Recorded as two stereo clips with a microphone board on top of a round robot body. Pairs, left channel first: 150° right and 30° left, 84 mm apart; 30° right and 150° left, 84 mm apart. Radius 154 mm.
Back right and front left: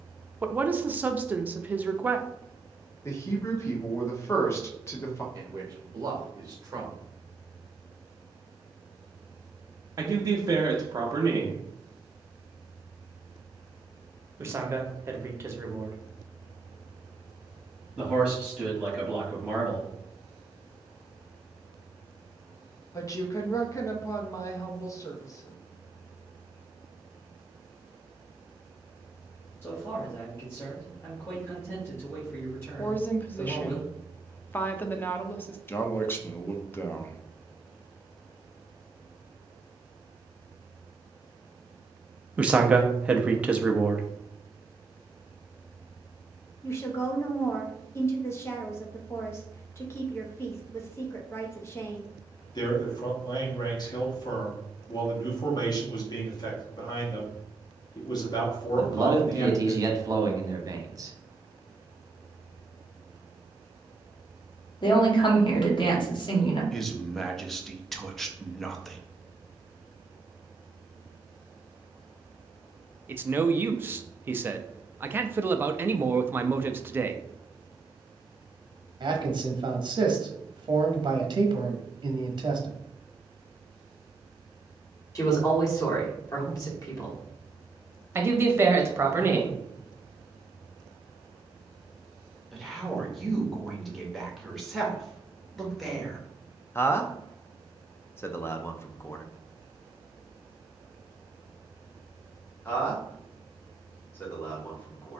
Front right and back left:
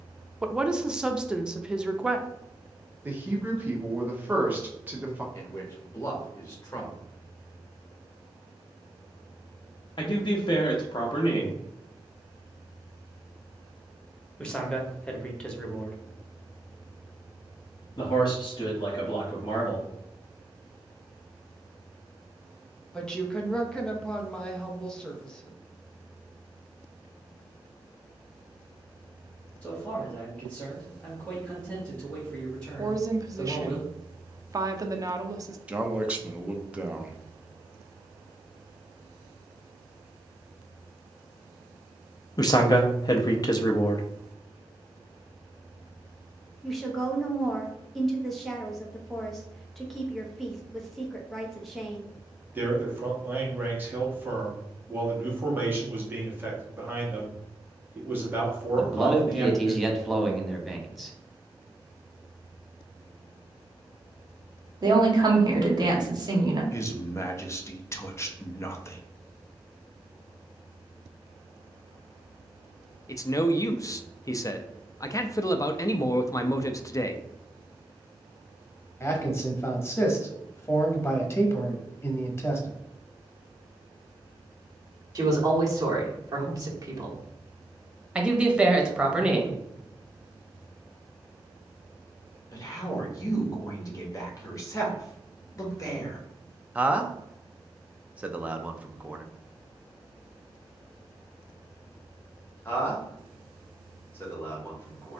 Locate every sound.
0.4 s a woman speaking: 80° left, 0.6 m
3.0 s a man speaking: 160° right, 1.0 m
5.3 s a man speaking: 10° left, 1.1 m
10.0 s a man speaking: 15° right, 0.7 m
14.4 s a man speaking: 40° left, 1.1 m
18.0 s a man speaking: 65° right, 1.7 m
22.9 s a woman speaking: 110° right, 0.9 m
29.6 s a man speaking: 100° right, 1.5 m
32.8 s a woman speaking: 155° left, 0.7 m
35.7 s a man speaking: 155° right, 0.7 m
42.4 s a man speaking: 40° right, 0.6 m
46.6 s a woman speaking: 115° right, 1.0 m
52.5 s a man speaking: 150° right, 1.4 m
58.8 s a man speaking: 60° left, 1.0 m
64.8 s a woman speaking: 170° right, 1.2 m
66.7 s a man speaking: 65° right, 0.8 m
73.1 s a man speaking: 20° right, 0.5 m
79.0 s a man speaking: 25° left, 1.1 m
85.2 s a man speaking: 175° right, 1.4 m
88.2 s a man speaking: 75° left, 0.9 m
92.5 s a woman speaking: 60° right, 1.3 m
96.8 s a man speaking: 155° right, 0.7 m
102.7 s a man speaking: 90° right, 1.6 m